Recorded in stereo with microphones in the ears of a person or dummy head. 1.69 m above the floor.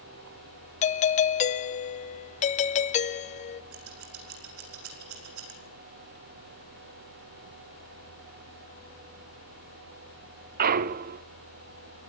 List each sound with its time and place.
0.8 s a doorbell: 35° left (ahead or behind), 0.8 m
3.7 s scissors: 70° right (ahead or behind), 4 m
10.6 s a clunk: 45° right (ahead or behind), 0.6 m